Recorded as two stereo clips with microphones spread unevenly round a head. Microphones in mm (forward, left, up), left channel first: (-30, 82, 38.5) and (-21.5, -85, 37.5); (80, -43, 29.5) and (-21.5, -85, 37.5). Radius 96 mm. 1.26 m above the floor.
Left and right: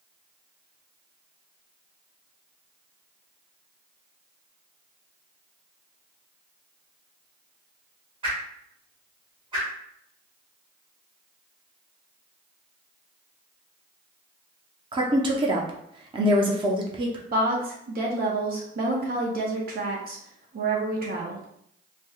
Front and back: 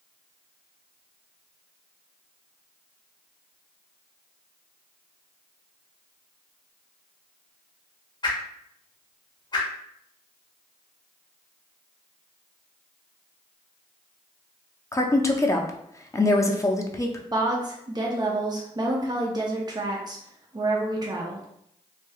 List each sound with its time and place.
8.2 s a whoosh: 25° right, 1.5 m
14.9 s a woman speaking: 30° right, 0.6 m
17.3 s a woman speaking: 105° right, 0.6 m